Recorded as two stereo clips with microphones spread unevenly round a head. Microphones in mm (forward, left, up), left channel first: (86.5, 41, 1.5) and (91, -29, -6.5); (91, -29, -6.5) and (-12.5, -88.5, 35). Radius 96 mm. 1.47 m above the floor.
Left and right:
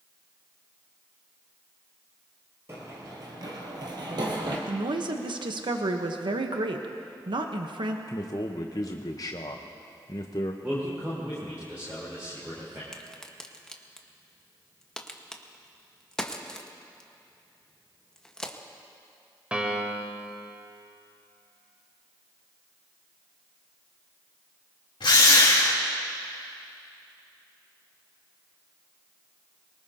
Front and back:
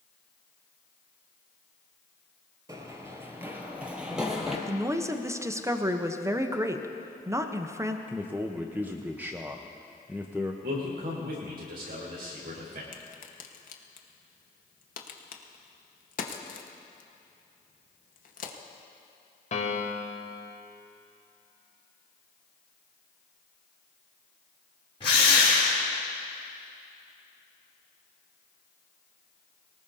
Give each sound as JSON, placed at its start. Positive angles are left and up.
{"t": 2.7, "sound": "running footsteps", "azimuth_deg": -140, "distance_m": 1.9}
{"t": 4.7, "sound": "a woman speaking", "azimuth_deg": -80, "distance_m": 1.0}
{"t": 8.1, "sound": "a man speaking", "azimuth_deg": 140, "distance_m": 0.8}
{"t": 10.6, "sound": "a man speaking", "azimuth_deg": -165, "distance_m": 4.5}
{"t": 12.9, "sound": "a crack", "azimuth_deg": 15, "distance_m": 1.4}
{"t": 19.5, "sound": "a piano", "azimuth_deg": -10, "distance_m": 2.0}
{"t": 25.0, "sound": "a drill", "azimuth_deg": 90, "distance_m": 3.0}